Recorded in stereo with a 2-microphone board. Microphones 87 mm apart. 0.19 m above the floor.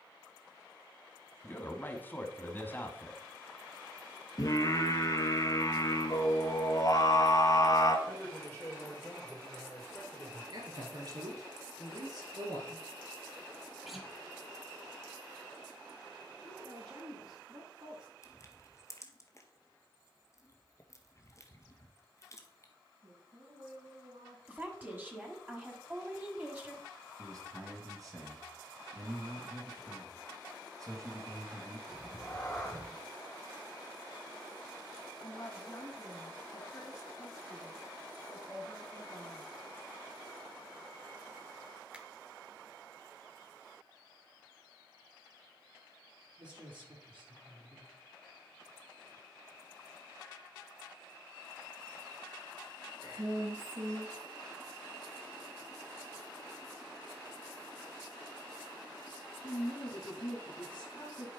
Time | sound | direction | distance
1.4 | a man speaking | 20° left (ahead or behind) | 1.0 m
4.4 | singing | 45° left (ahead or behind) | 1.0 m
8.1 | a man speaking | 20° left (ahead or behind) | 4.5 m
10.5 | a man speaking | 55° right (ahead or behind) | 3.5 m
13.8 | a guitar | centre (ahead or behind) | 1.3 m
16.4 | a woman speaking | 60° right (ahead or behind) | 3 m
18.2 | crushing | 35° left (ahead or behind) | 0.9 m
23.0 | a woman speaking | 65° right (ahead or behind) | 4.5 m
24.5 | a woman speaking | 20° right (ahead or behind) | 1.6 m
27.2 | a man speaking | 40° right (ahead or behind) | 2 m
31.9 | a cat meowing | 5° left (ahead or behind) | 3.5 m
35.2 | a woman speaking | 35° left (ahead or behind) | 1.5 m
41.9 | a finger snap | 15° right (ahead or behind) | 1.2 m
46.4 | a man speaking | 65° right (ahead or behind) | 2.5 m
53.0 | a woman speaking | 60° right (ahead or behind) | 3 m
59.4 | a woman speaking | 50° left (ahead or behind) | 2 m